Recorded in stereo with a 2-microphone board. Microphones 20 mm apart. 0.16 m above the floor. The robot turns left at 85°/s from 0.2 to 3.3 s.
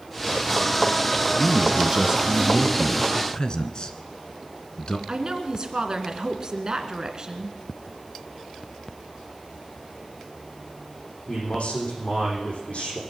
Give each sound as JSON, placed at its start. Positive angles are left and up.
{"t": 1.4, "sound": "a man speaking", "azimuth_deg": -85, "distance_m": 1.6}
{"t": 5.1, "sound": "a woman speaking", "side_deg": -40, "distance_m": 1.9}
{"t": 11.3, "sound": "a man speaking", "side_deg": 80, "distance_m": 7.0}